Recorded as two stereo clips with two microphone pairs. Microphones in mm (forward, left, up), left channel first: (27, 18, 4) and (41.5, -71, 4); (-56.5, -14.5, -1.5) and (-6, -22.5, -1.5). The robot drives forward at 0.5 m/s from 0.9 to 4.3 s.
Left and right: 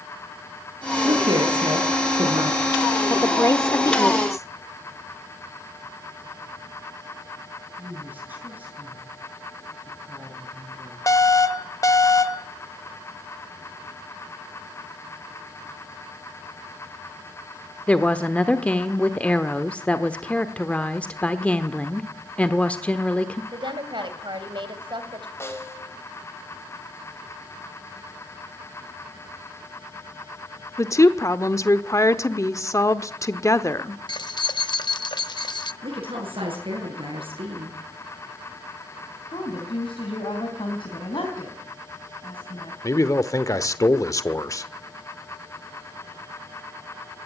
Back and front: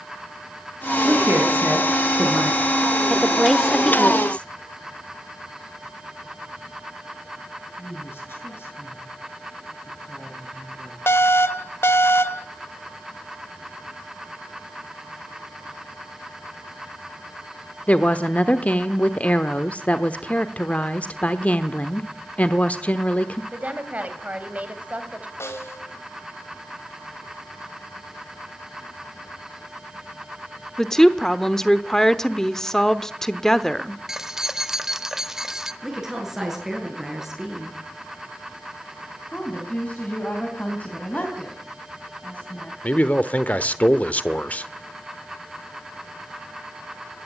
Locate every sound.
1.1 s a woman speaking: 55° right, 6 m; by 2.6 s 60° right, 5.5 m
3.1 s a woman speaking: 70° left, 1.0 m; by 4.5 s 130° left, 1.1 m
7.8 s a woman speaking: 150° right, 6.5 m
11.1 s an alarm: 150° left, 1.0 m
17.9 s a woman speaking: 165° left, 1.1 m
23.5 s a woman speaking: 65° right, 3 m
25.4 s a snare drum: 160° left, 2.5 m
30.8 s a woman speaking: 100° left, 0.9 m
34.1 s keys jangling: 70° left, 0.8 m
35.8 s a woman speaking: 90° right, 8 m
39.3 s a woman speaking: 115° left, 4 m
42.8 s a man speaking: 130° left, 1.0 m